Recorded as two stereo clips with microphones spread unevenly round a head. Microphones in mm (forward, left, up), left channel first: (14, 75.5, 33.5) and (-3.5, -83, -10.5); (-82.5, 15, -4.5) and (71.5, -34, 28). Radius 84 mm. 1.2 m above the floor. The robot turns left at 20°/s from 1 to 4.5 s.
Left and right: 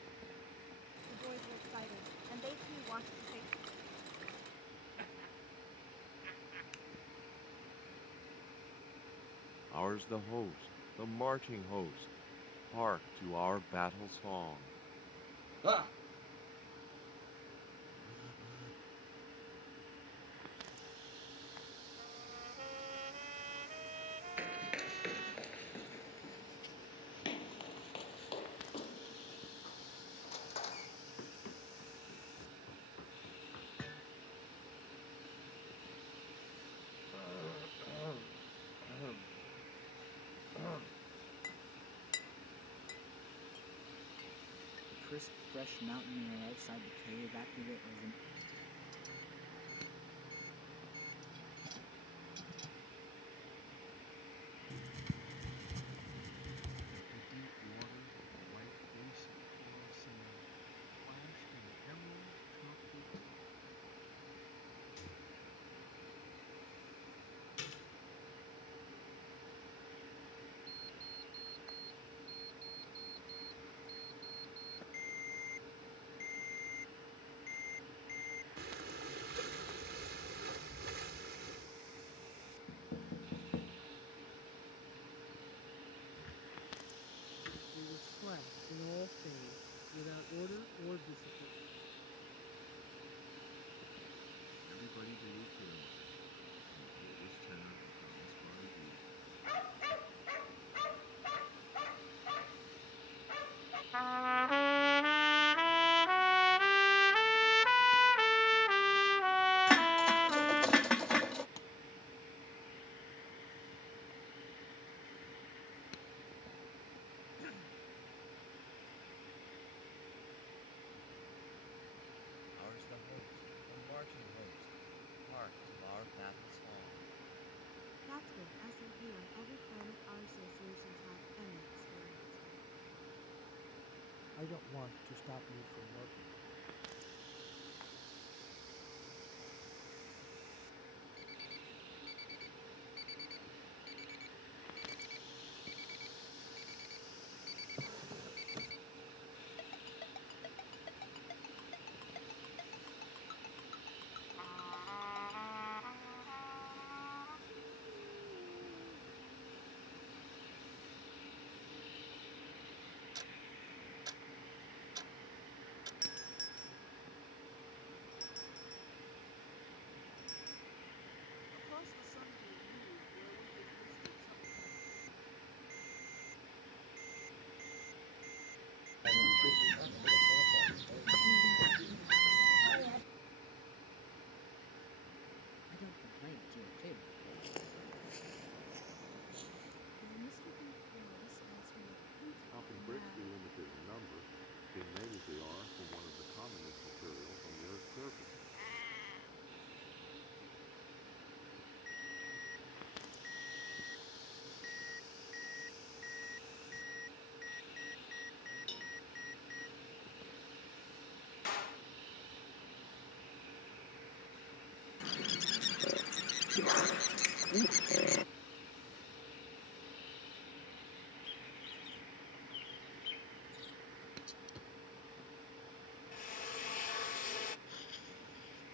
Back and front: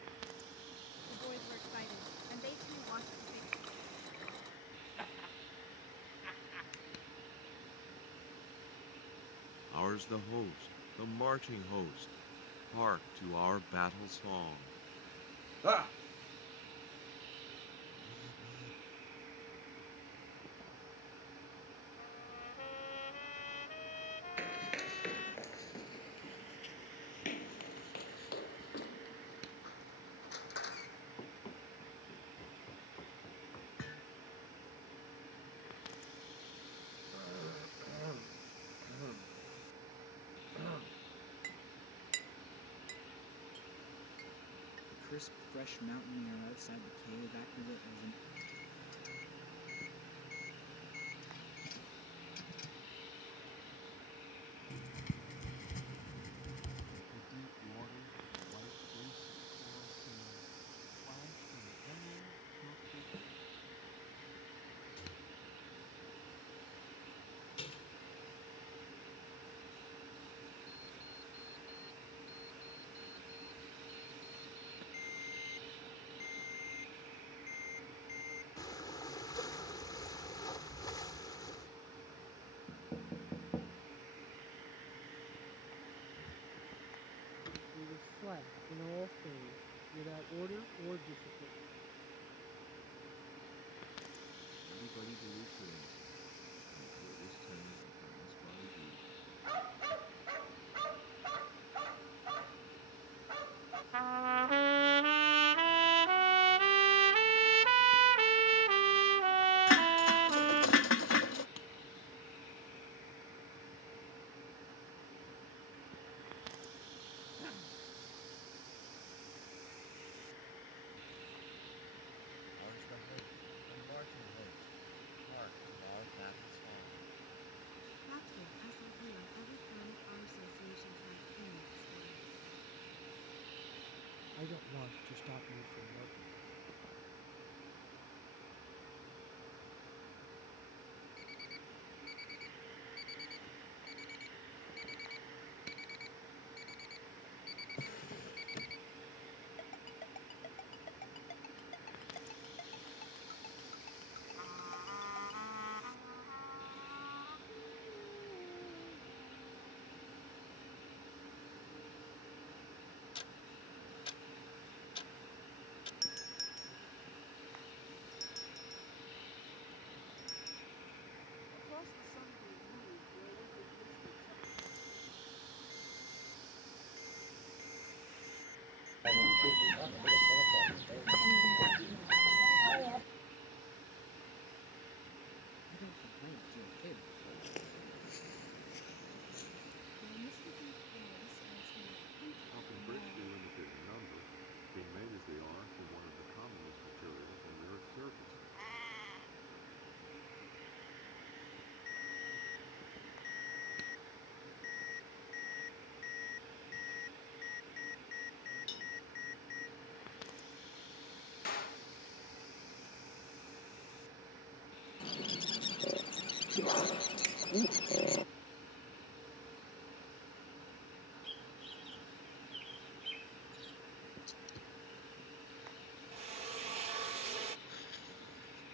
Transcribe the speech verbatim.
The boys were excited, and they too wanted to take pictures. Ours the host, the marching host, hark to our battle song. Ha! The crisp, fresh mountain air outside the cave after it was an the deep water, the white face of pale sand, splashed in emerald purple. It was flat in all things, without order or discipline. Everybody did he could, and put his parents upon his far view. Ours the host, the marching host, hark to our battle song. That's where peace and healing every form of our associations might end this very instant. I don't want to stop you from working. Across the sun-dew view, where we could whisper something. I don't complain, it's yours too. While Mister Booth was, as he had hinted, often greatly limited in number, being made as they are from one of the commonest materials on the Earth's surface.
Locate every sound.
1.1 s a woman speaking: 145° right; by 3.4 s 165° left
3.5 s a gasp: 105° right; by 4.4 s 120° right
5.0 s laughter: 110° right
6.7 s scissors: 175° left
9.7 s a man speaking: 160° left
15.6 s a shout: 100° right
18.0 s a phone buzzing: 5° right
22.0 s a trumpet: 150° right
24.4 s running footsteps: 5° left; by 31.0 s 130° left
31.2 s running footsteps: 100° left; by 33.7 s 90° left
33.8 s a thud: 165° left
37.1 s a cough: straight ahead
41.4 s a clink: 25° left
44.9 s a man speaking: 170° right
48.2 s a microwave: 160° right
54.7 s writing: 150° right
57.1 s a man speaking: 95° left
63.1 s a snare drum: 60° left
65.0 s a rattle: 100° left
70.7 s an alarm clock: straight ahead
74.9 s a ringtone: 110° left
78.6 s breathing: 130° right
82.7 s knocking: 85° left
86.2 s a cupboard door: 95° left
87.7 s a woman speaking: 65° left
94.7 s a man speaking: 95° left
99.4 s a dog barking: 45° left
103.9 s a trumpet: 10° left
109.7 s dishes clattering: 165° left
111.6 s tapping: 155° left
117.4 s a cough: 60° left
122.5 s a man speaking: 120° left
128.1 s a woman speaking: 175° right
134.4 s a man speaking: straight ahead
141.2 s an alarm clock: 125° left
147.8 s a drawer: 170° right
149.6 s a ringtone: 110° left
154.3 s a trumpet: 165° left
157.5 s singing: 130° right
163.2 s ticking: 165° right
166.0 s a doorbell: 130° right
171.5 s a woman speaking: 100° left
174.4 s a ringtone: 80° right
179.1 s a scream: 100° right
185.7 s a man speaking: 125° left
187.2 s footsteps: 100° left; by 189.8 s 155° right
189.9 s a woman speaking: 110° left
192.5 s a man speaking: 15° right
198.5 s a cat meowing: 70° left
201.9 s a ringtone: 155° left
208.7 s a cowbell: 155° left
211.4 s a clap: 120° left
215.0 s a bird: 100° left
217.2 s a finger snap: 45° left
221.2 s a bird: 70° left
224.3 s a gunshot: straight behind
226.1 s a drill: 40° left
227.7 s breathing: 130° left